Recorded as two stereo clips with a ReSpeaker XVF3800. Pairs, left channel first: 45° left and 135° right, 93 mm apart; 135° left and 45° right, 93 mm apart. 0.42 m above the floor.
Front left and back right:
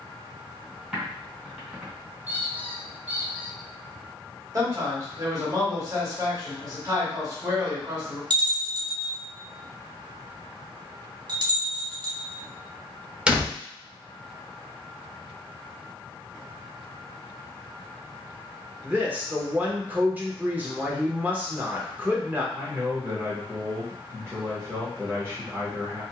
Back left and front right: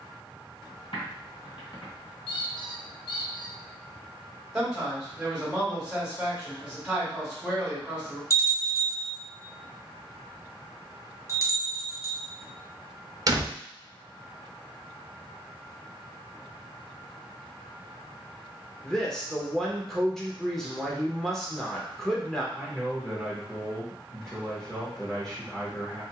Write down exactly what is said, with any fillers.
Sometimes there was a mumble of satisfaction as the tie fell squarely across the room. This, the one cogent reason why he must not, could not. I know that I told until I felt that I should either have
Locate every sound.
0.9 s typing on a keyboard: 140° left, 1.9 m
2.3 s a squeak: 155° left, 0.7 m
4.5 s a man speaking: 125° right, 1.7 m
8.3 s a bell: 170° right, 1.0 m
13.3 s a door slam: 60° right, 0.7 m
18.8 s a woman speaking: 150° right, 0.7 m
22.5 s a man speaking: 150° right, 1.1 m